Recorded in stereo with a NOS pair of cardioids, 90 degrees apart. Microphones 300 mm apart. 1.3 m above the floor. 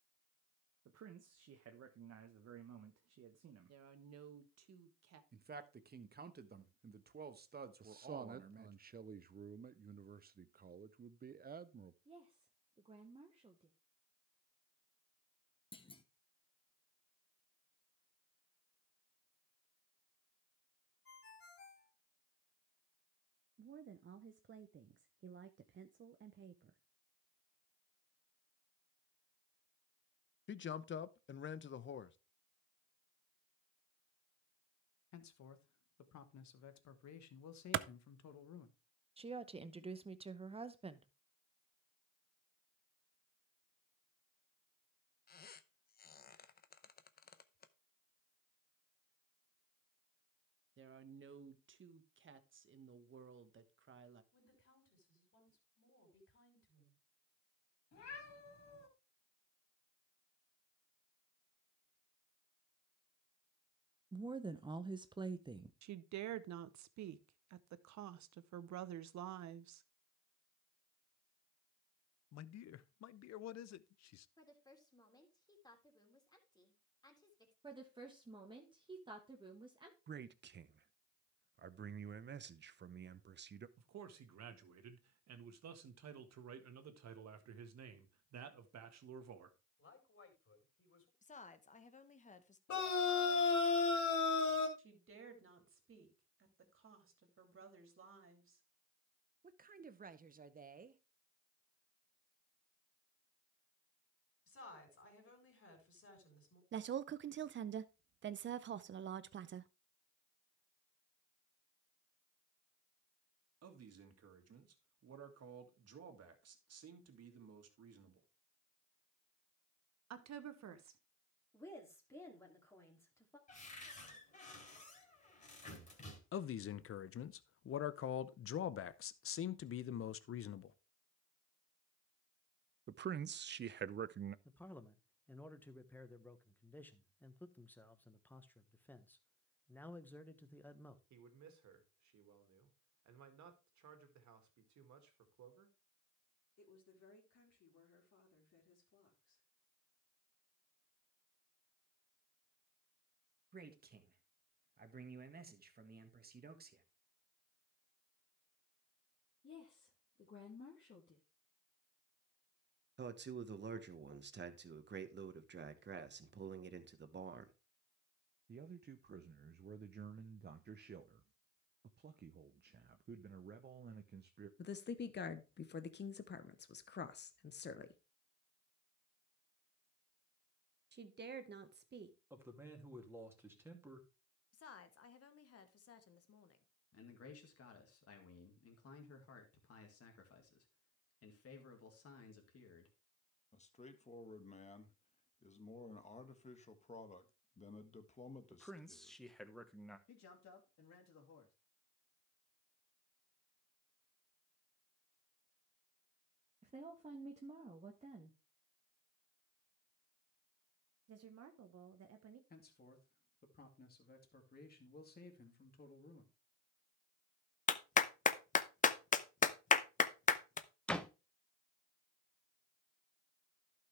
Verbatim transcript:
The prince she had recognized the very moment she had seen him. There are no two cats. In fact, the king counted them, and the twelve studs a were all on her magic. On Shelley's room at University College would be admirable. Yes, the Grand Marshal did. More than all his playthings, he liked a pencil and paper. She jumped up and ran to the horse. Henceforth, the promptness of expropriation will save him from total ruin. She ought to introduce me to her husband. There are no two cats in the world that cry like... When the Countess was once more be kind to him. More than all his playthings. She dared not speak at the cost of her brothers' lives. My dear, my dear, what is it? She's... For the first moment, he thought the room was empty. And his vixen... For the first moment, he thought the room was empty. Great king, I bring you a message from the Empress Eudoxia. Of course he graduated, and was thus entitled to write another title after his name, that of Bachelor of Art. Like Whitefoot, he was... Besides, I have only heard for... She dared not speak at the cost of her brothers' lives. What kind of writers are they? Besides, I have only heard for certain this morning. Let all cook until tender, then serve hot on a large platter. Of these encouragements, what are called drawbacks seem to be the most reasonable. October first. Whiz, spin went the coins to fall. Of these encouragements, what are called drawbacks seem to be the most reasonable. The prince she had recognized. The Parliament, in order to repair their broken condition and put themselves in a posture of defense, now exerted to the utmost. He would miss her, she well knew, and might not the charge of the house be too much for Clover? It was the very country where her father fed his flocks. Great king, I bring you a message from the Empress Eudoxia. Yes, the Grand Marshal did. Saw two of the larger ones tied to a great load of dried grass and pulling it into the barn. The other two prisoners were the German Doctor Schiller, a plucky old chap who'd been a rebel and a conspirator. With a sleepy guard before the king's apartments was cross and surly. She dared not speak. Of the man who had lost his temper. Besides, I have only heard for certain this morning. And the gracious goddess, I ween, inclined her heart to pious sacrifices, and favorable signs appeared. A straightforward man is more an artificial product than a diplomatist. The prince is. She had recognized. He jumped up and ran to the horse. If they all find me tomorrow, what then? It is remarkable that Eponine... Henceforth, the promptness of expropriation will save him from total ruin.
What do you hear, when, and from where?
0.8 s a man speaking: 55° right, 1.0 m
3.7 s a woman speaking: 60° right, 1.3 m
5.3 s a man speaking: 30° right, 1.1 m
7.8 s a man speaking: 30° right, 0.7 m
12.1 s a woman speaking: 20° right, 1.3 m
15.7 s a clunk: 20° left, 1.0 m
21.1 s a ringtone: 45° left, 4.5 m
23.6 s a woman speaking: 40° right, 0.7 m
30.5 s a man speaking: 40° left, 0.7 m
35.1 s a man speaking: 65° left, 1.4 m
37.7 s a clap: 40° right, 0.6 m
39.2 s a woman speaking: 20° right, 0.9 m
45.3 s a squeak: 35° left, 0.7 m
50.8 s a woman speaking: 40° right, 1.3 m
54.3 s a woman speaking: 45° left, 4.5 m
57.9 s a cat meowing: 60° left, 4 m
64.1 s a woman speaking: 15° right, 0.8 m
65.8 s a woman speaking: 70° right, 0.8 m
72.3 s a man speaking: 60° left, 0.6 m
74.4 s a woman speaking: 15° left, 3 m
77.6 s a woman speaking: 15° right, 1.6 m
80.1 s a man speaking: 35° right, 0.8 m
83.8 s a man speaking: 60° right, 1.5 m
89.8 s a man speaking: 45° left, 4.5 m
91.2 s a woman speaking: 25° left, 1.1 m
92.7 s a scream: 65° left, 3.5 m
94.8 s a woman speaking: 45° right, 3 m
99.4 s a woman speaking: 30° right, 0.9 m
104.5 s a woman speaking: 45° left, 4.5 m
106.7 s a woman speaking: 40° right, 0.5 m
113.6 s a man speaking: 55° right, 2 m
120.1 s a woman speaking: 65° right, 1.4 m
121.5 s a woman speaking: 10° left, 2.5 m
123.5 s a cupboard door: 25° left, 3.5 m
126.3 s a man speaking: 45° left, 0.6 m
132.9 s a man speaking: 35° right, 0.5 m
134.4 s a man speaking: 5° left, 1.2 m
141.1 s a man speaking: 70° right, 2 m
146.6 s a woman speaking: 60° left, 3.5 m
153.5 s a man speaking: 30° right, 1.6 m
159.4 s a woman speaking: 40° left, 2.5 m
163.0 s a man speaking: 35° right, 1.3 m
168.5 s a man speaking: 35° right, 0.8 m
174.6 s a woman speaking: 35° left, 0.8 m
180.9 s a woman speaking: 35° right, 1.4 m
182.3 s a man speaking: 10° right, 2.5 m
184.5 s a woman speaking: 55° left, 1.4 m
186.9 s a man speaking: 55° left, 2 m
193.5 s a man speaking: 25° left, 1.4 m
198.5 s a man speaking: straight ahead, 1.3 m
200.1 s a man speaking: 65° left, 3 m
206.6 s a woman speaking: 20° right, 1.4 m
211.1 s a woman speaking: 55° right, 1.1 m
212.5 s a man speaking: 30° left, 2.5 m
217.7 s a clap: 25° left, 0.7 m
220.9 s a door slam: 5° left, 0.8 m